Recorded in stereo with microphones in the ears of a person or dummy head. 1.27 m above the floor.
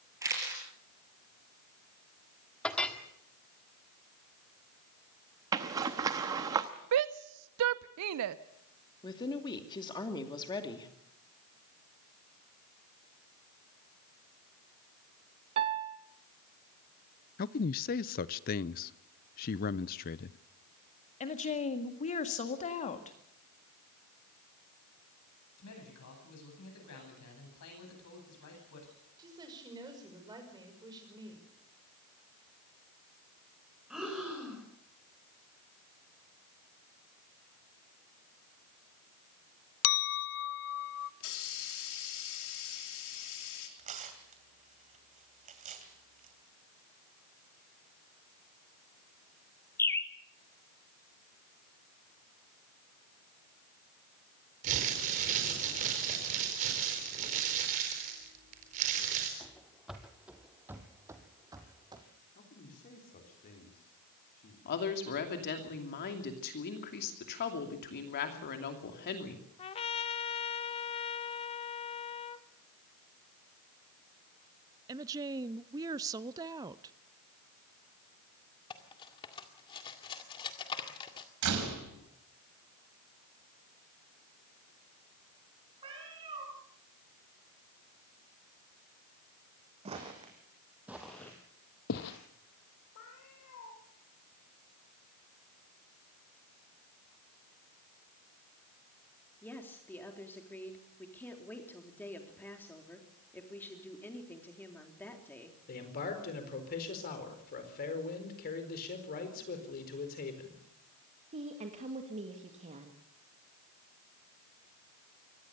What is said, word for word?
Mister Penis! Within a week, his army was ready. How can you say such things? She remonstrated. Emma Jane, we are sold out. Meredith was looking at the ground again and playing with the toe of his right foot. She says she knows he would like me if we should meet. Others were evidently minded to increase the trouble between Raffer and Uncle Henry. Emma Jane, we are sold out. Yes, the others agreed. We can't wait till the day of the Passover, if we should do anything to him on that day. They embarked in a propitious hour, for a fair wind carried the ship right swiftly to its haven. See and come with me if you can.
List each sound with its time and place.
0.2 s a camera shutter: 15° right (ahead or behind), 4 m
2.6 s a clink: 10° left (ahead or behind), 1.4 m
5.5 s a zipper: 20° right (ahead or behind), 0.8 m
6.9 s a shout: 75° right (ahead or behind), 0.5 m
9.0 s a woman speaking: 25° left (ahead or behind), 2.5 m
15.6 s a piano: 20° right (ahead or behind), 0.9 m
17.4 s a man speaking: 45° left (ahead or behind), 0.7 m
21.2 s a woman speaking: 35° left (ahead or behind), 1.8 m
25.6 s a man speaking: 75° left (ahead or behind), 9.5 m
29.2 s a woman speaking: 20° right (ahead or behind), 5.5 m
33.9 s breathing: 5° right (ahead or behind), 4.5 m
39.8 s a clink: 70° left (ahead or behind), 0.5 m
41.2 s a hiss: 65° left (ahead or behind), 3.5 m
43.8 s tearing paper: 35° right (ahead or behind), 3 m
49.8 s a bird: 10° left (ahead or behind), 1.0 m
54.6 s crumpling: 40° right (ahead or behind), 4 m
59.4 s running footsteps: 5° left (ahead or behind), 2 m; by 62.0 s 20° right (ahead or behind), 3 m
62.4 s a man speaking: 40° left (ahead or behind), 4.5 m
64.7 s a woman speaking: 45° left (ahead or behind), 2.5 m
69.6 s a trumpet: 25° left (ahead or behind), 0.8 m
74.9 s a woman speaking: 20° right (ahead or behind), 0.5 m
78.7 s cutlery clinking: 25° left (ahead or behind), 2 m
81.4 s a door slam: 85° right, 5.5 m
85.8 s a cat meowing: 25° right (ahead or behind), 7.5 m
89.8 s footsteps: 30° right (ahead or behind), 2.5 m; by 92.2 s 40° left (ahead or behind), 1.7 m
93.0 s a cat meowing: 75° left (ahead or behind), 6.5 m
99.4 s a woman speaking: 10° left (ahead or behind), 3.5 m
105.7 s a man speaking: 50° left (ahead or behind), 4.5 m
111.3 s a woman speaking: 35° right (ahead or behind), 1.6 m